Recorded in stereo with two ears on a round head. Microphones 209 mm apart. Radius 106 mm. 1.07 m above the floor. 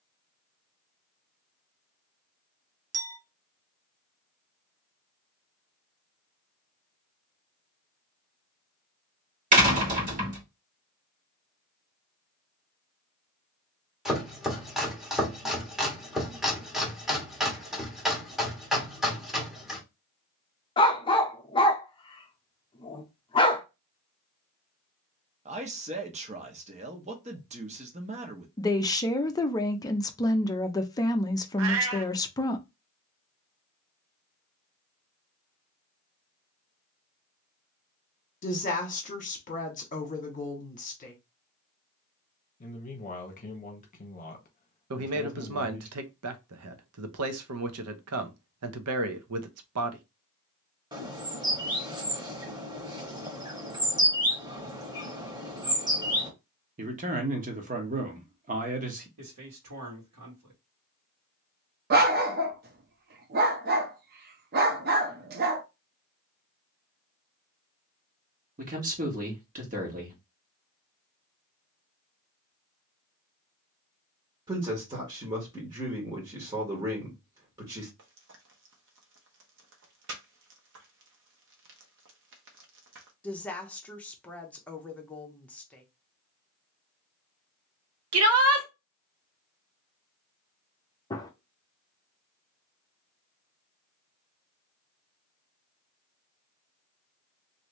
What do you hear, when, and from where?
2.9 s a clink: 35° right (ahead or behind), 0.8 m
9.5 s a door slam: 35° right (ahead or behind), 1.7 m
14.1 s chopping: centre (ahead or behind), 1.3 m
20.8 s a dog barking: 20° left (ahead or behind), 0.7 m
25.4 s a man speaking: 30° right (ahead or behind), 0.7 m
28.6 s a woman speaking: 15° left (ahead or behind), 0.6 m
31.6 s a cat meowing: 65° right (ahead or behind), 0.6 m
38.4 s a woman speaking: 35° left (ahead or behind), 1.1 m
42.6 s a man speaking: 35° left (ahead or behind), 1.2 m
44.9 s a man speaking: 70° right (ahead or behind), 0.7 m
50.9 s a bird: 20° right (ahead or behind), 1.1 m
56.8 s a man speaking: 35° right (ahead or behind), 0.9 m
59.2 s a man speaking: 75° right (ahead or behind), 1.4 m
61.9 s a dog barking: 45° right (ahead or behind), 0.6 m
68.6 s a man speaking: 35° right (ahead or behind), 1.6 m
74.5 s a man speaking: 20° right (ahead or behind), 1.5 m
78.0 s frying: 55° right (ahead or behind), 0.9 m
83.2 s a woman speaking: 5° left (ahead or behind), 0.9 m
88.1 s a shout: 70° right (ahead or behind), 1.3 m
91.1 s a gunshot: 15° left (ahead or behind), 0.7 m